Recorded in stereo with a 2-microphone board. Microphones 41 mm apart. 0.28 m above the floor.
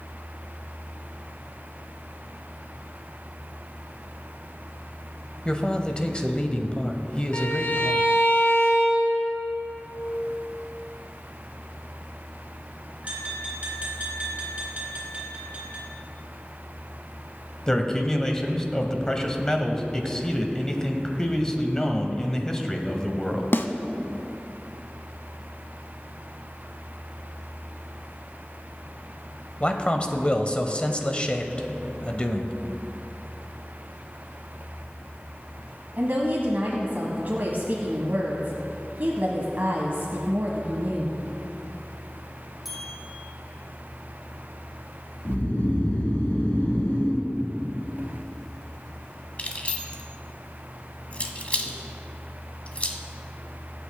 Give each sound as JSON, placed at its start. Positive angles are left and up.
{"t": 5.5, "sound": "a man speaking", "side_deg": 25, "distance_m": 1.1}
{"t": 7.3, "sound": "a violin", "side_deg": 55, "distance_m": 2.0}
{"t": 13.0, "sound": "tapping", "side_deg": -35, "distance_m": 4.0}
{"t": 17.7, "sound": "a man speaking", "side_deg": 15, "distance_m": 1.4}
{"t": 23.5, "sound": "a snare drum", "side_deg": 65, "distance_m": 0.9}
{"t": 29.6, "sound": "a man speaking", "side_deg": 25, "distance_m": 1.0}
{"t": 36.0, "sound": "a woman speaking", "side_deg": -50, "distance_m": 1.6}
{"t": 42.6, "sound": "a bell", "side_deg": 0, "distance_m": 4.0}
{"t": 45.2, "sound": "snoring", "side_deg": 60, "distance_m": 4.0}
{"t": 49.4, "sound": "keys jangling", "side_deg": 35, "distance_m": 1.1}